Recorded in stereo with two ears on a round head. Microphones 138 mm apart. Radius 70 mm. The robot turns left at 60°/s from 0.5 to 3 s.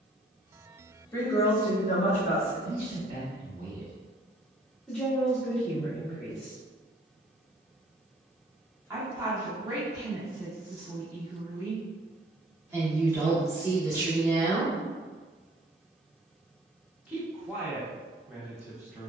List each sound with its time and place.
1.1 s a woman speaking: 160° left, 1.0 m; by 2.5 s 75° left, 1.0 m
2.6 s a man speaking: 45° right (ahead or behind), 1.4 m; by 3.9 s 55° right (ahead or behind), 1.4 m
4.9 s a woman speaking: 5° left (ahead or behind), 1.0 m
8.9 s a woman speaking: 20° right (ahead or behind), 1.1 m
12.7 s a woman speaking: 20° right (ahead or behind), 0.9 m
17.1 s a man speaking: 10° right (ahead or behind), 0.8 m